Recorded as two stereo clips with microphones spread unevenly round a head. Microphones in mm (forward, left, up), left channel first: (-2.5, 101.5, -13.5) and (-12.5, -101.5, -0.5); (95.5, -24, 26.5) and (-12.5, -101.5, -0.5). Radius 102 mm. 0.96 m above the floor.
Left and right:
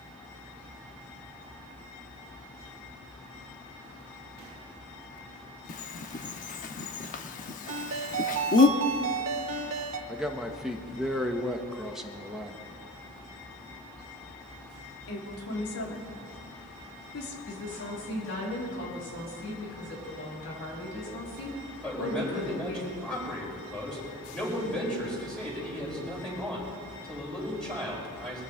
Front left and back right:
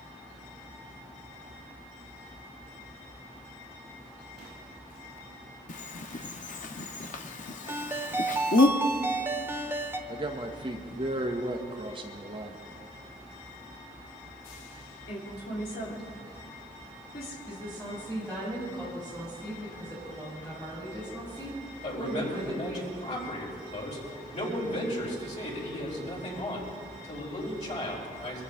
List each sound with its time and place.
5.7 s a bird: 35° left, 0.7 m
7.7 s a ringtone: 65° right, 1.5 m
10.1 s a man speaking: straight behind, 1.2 m
15.1 s a woman speaking: 70° left, 2.5 m
17.5 s a woman speaking: 120° left, 5.5 m
21.8 s a man speaking: straight ahead, 5 m